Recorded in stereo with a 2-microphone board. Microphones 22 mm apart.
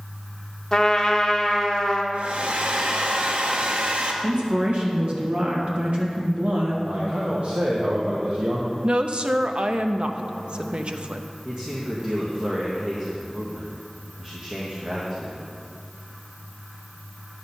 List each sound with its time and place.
0.7 s a trumpet: 30° left (ahead or behind), 0.9 m
2.1 s a hair dryer: 65° right (ahead or behind), 0.8 m
4.2 s a woman speaking: 55° right (ahead or behind), 1.9 m
6.8 s a man speaking: 70° right (ahead or behind), 1.2 m
8.8 s a woman speaking: 50° right (ahead or behind), 0.6 m
11.4 s a man speaking: 35° right (ahead or behind), 1.5 m